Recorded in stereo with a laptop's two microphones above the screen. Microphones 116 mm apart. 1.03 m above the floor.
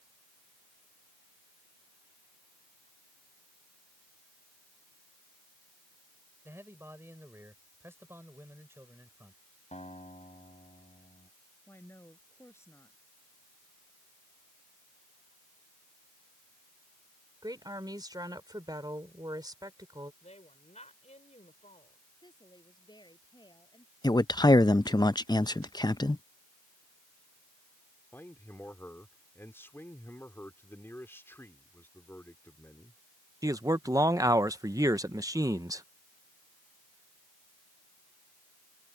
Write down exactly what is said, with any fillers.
The heavy body in the rear pressed upon the women and children in front. Why, no, of course not. Great armies drawn up for battle were a spectacle. They were not in uniform. Sicily was very pale and... It would tire them too much, answered the captain. Find him or her and swing him or her to the nearest tree, was the verdict of many. She has worked long hours for years at machines.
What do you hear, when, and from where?
6.5 s a man speaking: 20° right (ahead or behind)
9.7 s a guitar: 80° left
11.7 s a woman speaking: 25° left (ahead or behind)
17.4 s a woman speaking: 35° right (ahead or behind)
20.2 s a woman speaking: 75° left (ahead or behind)
22.2 s a woman speaking: 40° left (ahead or behind)
24.0 s a man speaking: 35° left (ahead or behind)
28.1 s a man speaking: 20° left (ahead or behind)
33.4 s a man speaking: 30° right (ahead or behind)